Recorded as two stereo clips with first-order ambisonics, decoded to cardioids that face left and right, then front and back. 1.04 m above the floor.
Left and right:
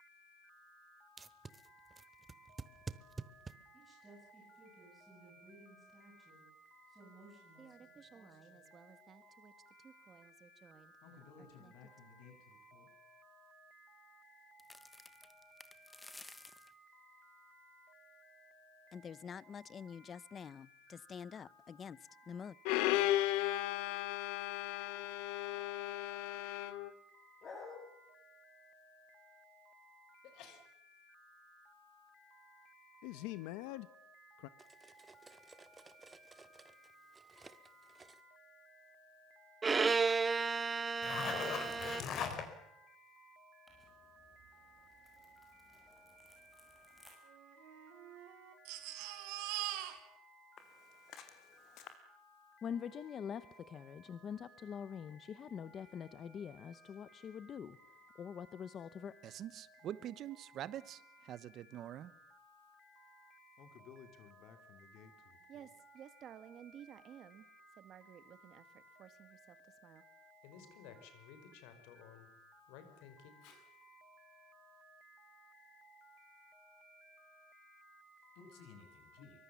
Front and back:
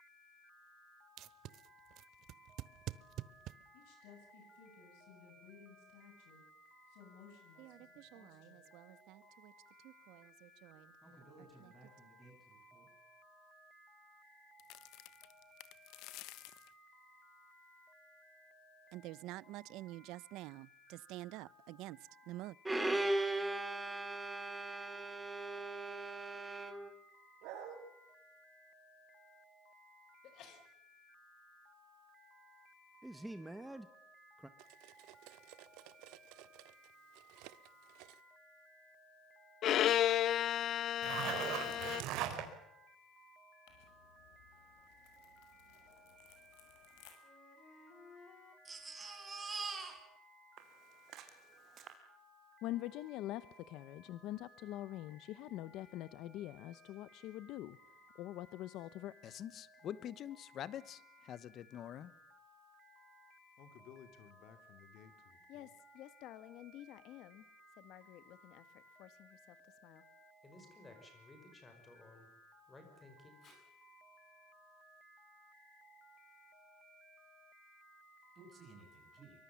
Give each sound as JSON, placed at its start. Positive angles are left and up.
{"t": 1.2, "sound": "tape being pulled", "azimuth_deg": -160, "distance_m": 0.9}
{"t": 3.7, "sound": "a woman speaking", "azimuth_deg": -10, "distance_m": 10.0}
{"t": 7.6, "sound": "a woman speaking", "azimuth_deg": -155, "distance_m": 1.7}
{"t": 11.0, "sound": "a man speaking", "azimuth_deg": 90, "distance_m": 9.5}
{"t": 14.6, "sound": "a crack", "azimuth_deg": 10, "distance_m": 1.2}
{"t": 18.9, "sound": "a woman speaking", "azimuth_deg": 155, "distance_m": 0.5}
{"t": 22.6, "sound": "a violin", "azimuth_deg": 95, "distance_m": 1.8}
{"t": 27.4, "sound": "a dog barking", "azimuth_deg": 150, "distance_m": 9.0}
{"t": 30.2, "sound": "a sneeze", "azimuth_deg": 50, "distance_m": 4.5}
{"t": 33.0, "sound": "a man speaking", "azimuth_deg": 95, "distance_m": 0.9}
{"t": 34.6, "sound": "cutlery clinking", "azimuth_deg": -165, "distance_m": 1.2}
{"t": 39.6, "sound": "a violin", "azimuth_deg": -20, "distance_m": 0.6}
{"t": 41.0, "sound": "a zipper", "azimuth_deg": 145, "distance_m": 4.0}
{"t": 43.7, "sound": "crumpling", "azimuth_deg": 5, "distance_m": 6.5}
{"t": 47.2, "sound": "a flute", "azimuth_deg": -65, "distance_m": 4.0}
{"t": 48.6, "sound": "a baby crying", "azimuth_deg": -100, "distance_m": 4.5}
{"t": 50.6, "sound": "footsteps", "azimuth_deg": 145, "distance_m": 3.0}
{"t": 52.6, "sound": "a woman speaking", "azimuth_deg": 30, "distance_m": 0.8}
{"t": 59.2, "sound": "a man speaking", "azimuth_deg": -45, "distance_m": 1.0}
{"t": 63.6, "sound": "a man speaking", "azimuth_deg": 40, "distance_m": 2.5}
{"t": 65.5, "sound": "a woman speaking", "azimuth_deg": -35, "distance_m": 1.6}
{"t": 70.4, "sound": "a man speaking", "azimuth_deg": 80, "distance_m": 5.5}
{"t": 73.4, "sound": "tape being pulled", "azimuth_deg": 60, "distance_m": 7.0}
{"t": 78.3, "sound": "a man speaking", "azimuth_deg": 115, "distance_m": 9.0}